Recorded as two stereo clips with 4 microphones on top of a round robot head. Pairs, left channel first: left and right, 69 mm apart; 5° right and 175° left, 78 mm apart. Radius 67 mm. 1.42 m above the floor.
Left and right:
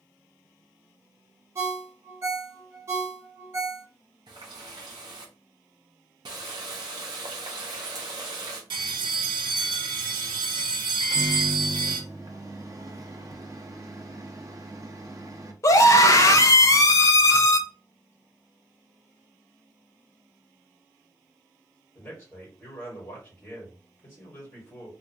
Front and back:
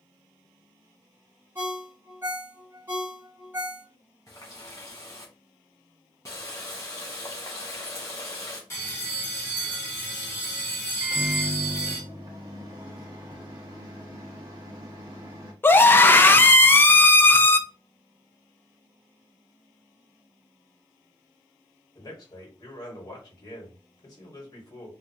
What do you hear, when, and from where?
1.6 s a ringtone: 120° right, 0.7 m
4.3 s a running tap: 65° right, 0.6 m
8.7 s a bell: 75° right, 0.8 m
11.0 s a microwave: 130° right, 0.6 m
15.6 s a scream: 55° left, 0.6 m
21.9 s a man speaking: 35° left, 1.6 m